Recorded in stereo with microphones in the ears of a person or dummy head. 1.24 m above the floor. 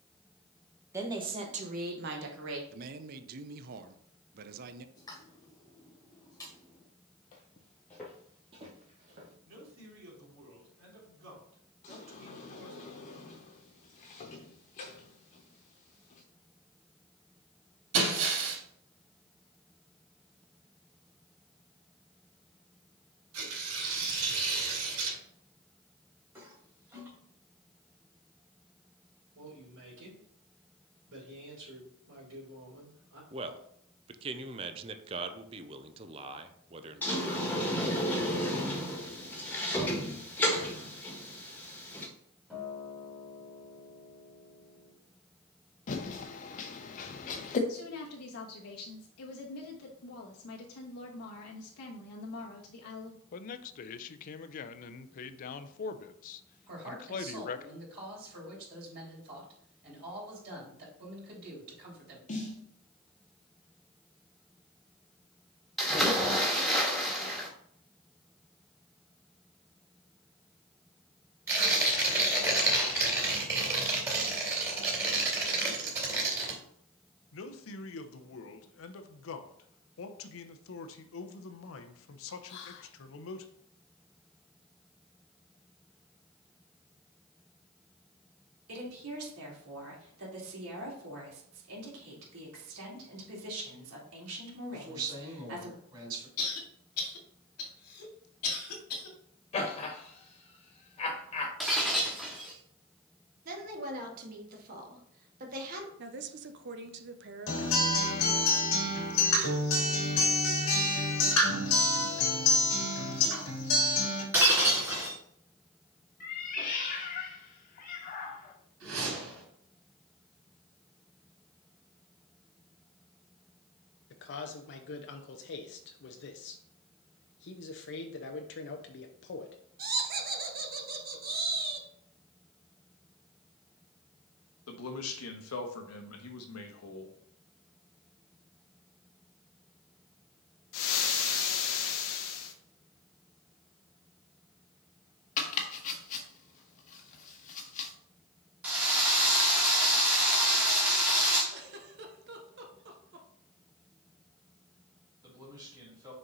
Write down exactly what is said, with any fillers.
Then they sent to read my decorate. A man may do me harm, but as I knew... No theory of the world and of God ought to be Won't you make it? But he answered, my good woman, I... Well, but can you imagine that God will be willing to lie, whether... Soon after these observations, it was admitted that Wallace might attend Lord Mar and his family on the morrow to the Isle of... But next day she came again and paid down four bits. Her heart and soul rec- in the cause for which those men had fought, and all was done that women could do to comfort them. No theory of the world and of God ought to gain authority over the mind from such an external motive. It appears, therefore, that the Sierra forests indicate the extent and positions of ancient moraines. Before saying more, as a... Ransford... Then they went out to meet the fall, but they hadn't... Now this was according to the prayer of... The cause of my good uncle's haste was this. He was afraid that I would turn out to be a poet. The blemished skin fell from him, and he was made whole.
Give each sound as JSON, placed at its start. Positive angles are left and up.
{"t": 0.9, "sound": "a woman speaking", "side_deg": -20, "distance_m": 1.2}
{"t": 2.7, "sound": "a man speaking", "side_deg": -50, "distance_m": 0.6}
{"t": 5.0, "sound": "a pop", "side_deg": 15, "distance_m": 2.0}
{"t": 7.3, "sound": "footsteps", "side_deg": 35, "distance_m": 1.5}
{"t": 9.4, "sound": "a man speaking", "side_deg": -85, "distance_m": 3.5}
{"t": 11.8, "sound": "a sliding door", "side_deg": 25, "distance_m": 0.9}
{"t": 17.9, "sound": "breaking glass", "side_deg": -75, "distance_m": 4.0}
{"t": 23.3, "sound": "tearing paper", "side_deg": -85, "distance_m": 4.0}
{"t": 26.4, "sound": "a toilet flushing", "side_deg": -15, "distance_m": 2.5}
{"t": 29.4, "sound": "a man speaking", "side_deg": -85, "distance_m": 3.5}
{"t": 33.3, "sound": "a man speaking", "side_deg": -25, "distance_m": 0.7}
{"t": 37.0, "sound": "a sliding door", "side_deg": 15, "distance_m": 1.5}
{"t": 42.5, "sound": "a guitar", "side_deg": -5, "distance_m": 3.0}
{"t": 45.9, "sound": "typing on a keyboard", "side_deg": 45, "distance_m": 0.9}
{"t": 47.7, "sound": "a woman speaking", "side_deg": 85, "distance_m": 1.3}
{"t": 53.3, "sound": "a man speaking", "side_deg": 50, "distance_m": 0.6}
{"t": 56.7, "sound": "a man speaking", "side_deg": -50, "distance_m": 3.5}
{"t": 62.3, "sound": "a snare drum", "side_deg": 35, "distance_m": 1.2}
{"t": 65.8, "sound": "a splash", "side_deg": 5, "distance_m": 1.6}
{"t": 71.5, "sound": "tearing paper", "side_deg": -10, "distance_m": 2.5}
{"t": 77.3, "sound": "a man speaking", "side_deg": 75, "distance_m": 0.9}
{"t": 82.5, "sound": "whispering", "side_deg": 60, "distance_m": 0.7}
{"t": 88.7, "sound": "a woman speaking", "side_deg": -85, "distance_m": 3.0}
{"t": 94.7, "sound": "a man speaking", "side_deg": -25, "distance_m": 3.0}
{"t": 96.4, "sound": "a cough", "side_deg": 85, "distance_m": 2.0}
{"t": 99.5, "sound": "laughter", "side_deg": 40, "distance_m": 1.5}
{"t": 101.6, "sound": "breaking glass", "side_deg": -5, "distance_m": 1.0}
{"t": 103.5, "sound": "a woman speaking", "side_deg": -45, "distance_m": 1.8}
{"t": 106.0, "sound": "a woman speaking", "side_deg": -60, "distance_m": 0.9}
{"t": 107.5, "sound": "a guitar", "side_deg": 75, "distance_m": 2.5}
{"t": 114.3, "sound": "breaking glass", "side_deg": -10, "distance_m": 2.0}
{"t": 116.2, "sound": "a cat meowing", "side_deg": 50, "distance_m": 1.2}
{"t": 118.8, "sound": "a whoosh", "side_deg": -75, "distance_m": 4.0}
{"t": 124.1, "sound": "a man speaking", "side_deg": 60, "distance_m": 0.8}
{"t": 129.8, "sound": "laughter", "side_deg": -50, "distance_m": 1.2}
{"t": 134.7, "sound": "a man speaking", "side_deg": 85, "distance_m": 1.3}
{"t": 140.7, "sound": "frying", "side_deg": 75, "distance_m": 1.0}
{"t": 145.4, "sound": "chopping", "side_deg": 45, "distance_m": 1.2}
{"t": 148.6, "sound": "a drill", "side_deg": -10, "distance_m": 1.4}
{"t": 151.5, "sound": "a giggle", "side_deg": -55, "distance_m": 1.1}
{"t": 155.2, "sound": "a man speaking", "side_deg": -20, "distance_m": 3.0}